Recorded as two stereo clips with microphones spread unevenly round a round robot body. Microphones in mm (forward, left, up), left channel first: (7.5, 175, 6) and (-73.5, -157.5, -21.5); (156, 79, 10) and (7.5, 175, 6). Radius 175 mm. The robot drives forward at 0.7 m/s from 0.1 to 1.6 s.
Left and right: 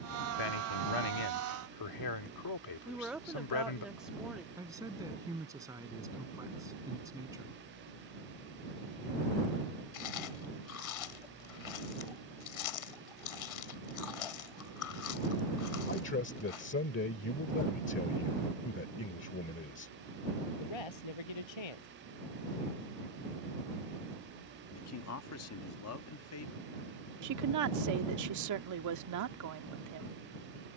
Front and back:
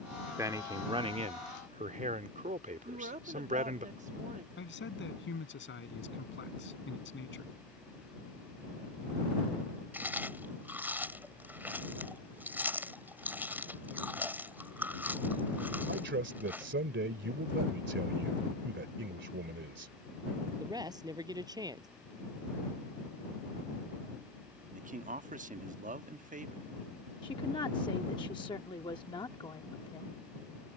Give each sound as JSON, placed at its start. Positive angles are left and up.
{"t": 0.4, "sound": "a man speaking", "azimuth_deg": 75}
{"t": 2.9, "sound": "a woman speaking", "azimuth_deg": 175}
{"t": 4.6, "sound": "a man speaking", "azimuth_deg": -20}
{"t": 9.9, "sound": "chewing", "azimuth_deg": 65}
{"t": 15.9, "sound": "a man speaking", "azimuth_deg": 135}
{"t": 20.6, "sound": "a man speaking", "azimuth_deg": 80}
{"t": 24.7, "sound": "a man speaking", "azimuth_deg": 115}
{"t": 27.2, "sound": "a woman speaking", "azimuth_deg": -100}